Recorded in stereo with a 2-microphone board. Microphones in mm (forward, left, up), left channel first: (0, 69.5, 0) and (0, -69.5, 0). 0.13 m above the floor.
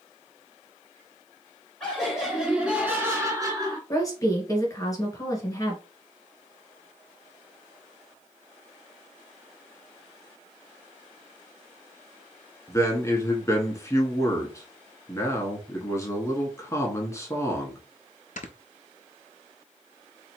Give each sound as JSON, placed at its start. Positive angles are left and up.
{"t": 1.8, "sound": "laughter", "side_deg": 5, "distance_m": 2.0}
{"t": 3.9, "sound": "a woman speaking", "side_deg": 25, "distance_m": 1.7}
{"t": 12.7, "sound": "a man speaking", "side_deg": 20, "distance_m": 1.1}
{"t": 18.4, "sound": "snoring", "side_deg": 65, "distance_m": 0.7}